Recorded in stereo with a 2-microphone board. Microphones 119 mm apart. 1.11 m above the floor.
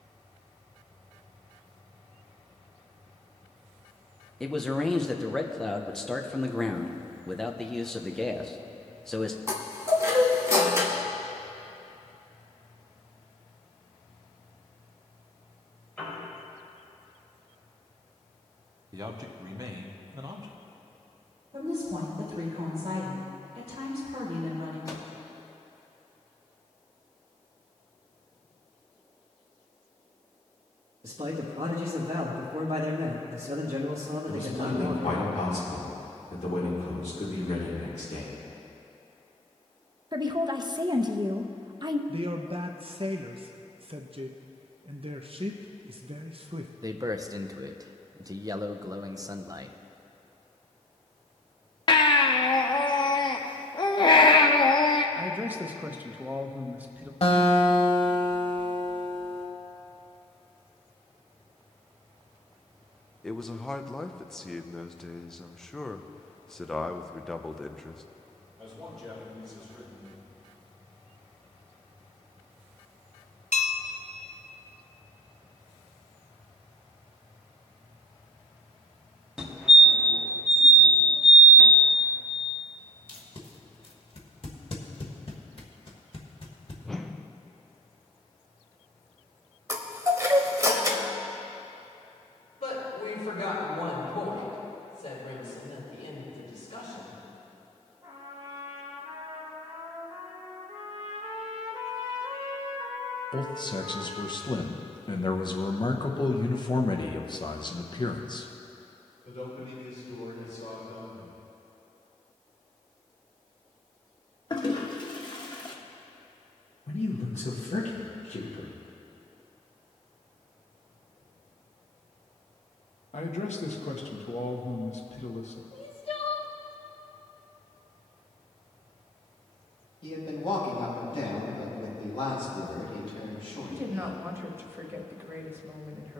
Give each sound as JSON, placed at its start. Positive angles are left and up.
{"t": 4.4, "sound": "a man speaking", "side_deg": 5, "distance_m": 0.8}
{"t": 9.5, "sound": "a chime", "side_deg": -25, "distance_m": 1.3}
{"t": 16.0, "sound": "a piano", "side_deg": 10, "distance_m": 4.0}
{"t": 18.9, "sound": "a man speaking", "side_deg": -30, "distance_m": 0.9}
{"t": 21.5, "sound": "a woman speaking", "side_deg": -55, "distance_m": 2.0}
{"t": 24.9, "sound": "a microwave", "side_deg": 30, "distance_m": 1.3}
{"t": 31.0, "sound": "a man speaking", "side_deg": -60, "distance_m": 1.1}
{"t": 34.3, "sound": "a man speaking", "side_deg": 85, "distance_m": 3.0}
{"t": 40.1, "sound": "a woman speaking", "side_deg": -35, "distance_m": 0.7}
{"t": 42.1, "sound": "a man speaking", "side_deg": -50, "distance_m": 0.5}
{"t": 46.8, "sound": "a man speaking", "side_deg": -30, "distance_m": 0.6}
{"t": 51.9, "sound": "a baby crying", "side_deg": 40, "distance_m": 0.6}
{"t": 55.2, "sound": "a man speaking", "side_deg": -15, "distance_m": 0.8}
{"t": 57.2, "sound": "a guitar", "side_deg": 60, "distance_m": 1.5}
{"t": 63.2, "sound": "a man speaking", "side_deg": 5, "distance_m": 0.6}
{"t": 68.6, "sound": "a man speaking", "side_deg": 5, "distance_m": 4.0}
{"t": 73.5, "sound": "a bell", "side_deg": 70, "distance_m": 0.6}
{"t": 79.4, "sound": "a fire alarm", "side_deg": -5, "distance_m": 1.7}
{"t": 83.1, "sound": "tape being pulled", "side_deg": 50, "distance_m": 1.3}
{"t": 86.8, "sound": "a whoosh", "side_deg": 5, "distance_m": 0.5}
{"t": 89.7, "sound": "a chime", "side_deg": -25, "distance_m": 1.0}
{"t": 92.6, "sound": "a woman speaking", "side_deg": 85, "distance_m": 4.0}
{"t": 98.0, "sound": "a trumpet", "side_deg": -40, "distance_m": 1.7}
{"t": 103.3, "sound": "a man speaking", "side_deg": 40, "distance_m": 0.9}
{"t": 109.2, "sound": "a man speaking", "side_deg": 90, "distance_m": 4.0}
{"t": 114.5, "sound": "a toilet flushing", "side_deg": 40, "distance_m": 1.0}
{"t": 116.9, "sound": "a man speaking", "side_deg": 75, "distance_m": 1.3}
{"t": 123.1, "sound": "a man speaking", "side_deg": 75, "distance_m": 1.1}
{"t": 125.7, "sound": "crying", "side_deg": 50, "distance_m": 1.0}
{"t": 130.0, "sound": "a man speaking", "side_deg": 45, "distance_m": 2.5}
{"t": 133.7, "sound": "a woman speaking", "side_deg": -20, "distance_m": 1.2}